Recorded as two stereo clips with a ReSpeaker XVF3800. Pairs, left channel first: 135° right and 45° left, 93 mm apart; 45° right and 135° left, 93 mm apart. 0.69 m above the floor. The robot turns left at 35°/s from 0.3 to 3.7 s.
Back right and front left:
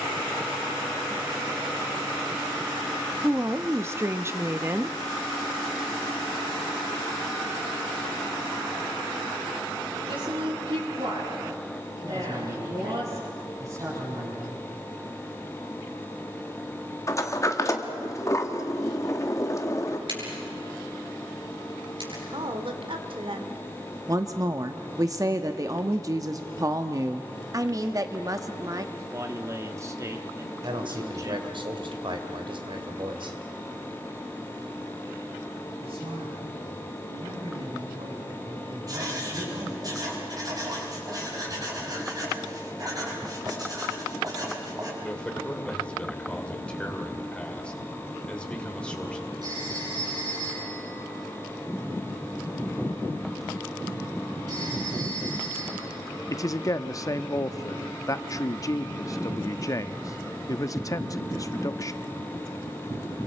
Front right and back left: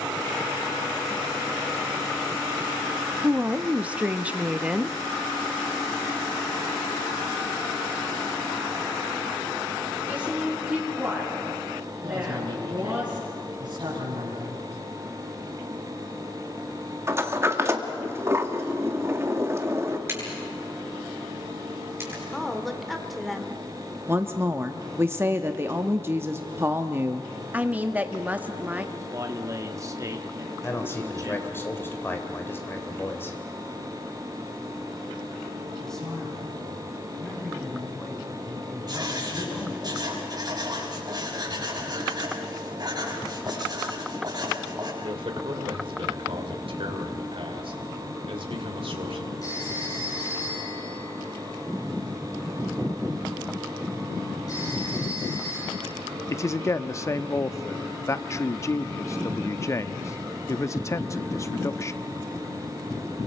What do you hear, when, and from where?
3.2 s a woman speaking: 90° left, 0.8 m; by 5.0 s 70° left, 0.8 m
10.1 s a woman speaking: 60° left, 9 m
12.0 s a woman speaking: 95° left, 5.5 m
17.1 s a sliding door: 175° right, 1.5 m
20.1 s a crack: 70° left, 8.5 m
22.3 s a woman speaking: 45° left, 2 m
24.1 s a woman speaking: 80° left, 0.9 m
27.5 s a woman speaking: 70° left, 1.4 m
28.9 s a man speaking: 90° left, 1.5 m
30.6 s a man speaking: 20° left, 3 m
35.8 s a man speaking: 40° left, 7.5 m
38.9 s writing: 90° left, 6 m
45.0 s a man speaking: 145° left, 2.5 m
49.4 s a phone ringing: straight ahead, 9.5 m
56.3 s a man speaking: 95° right, 0.8 m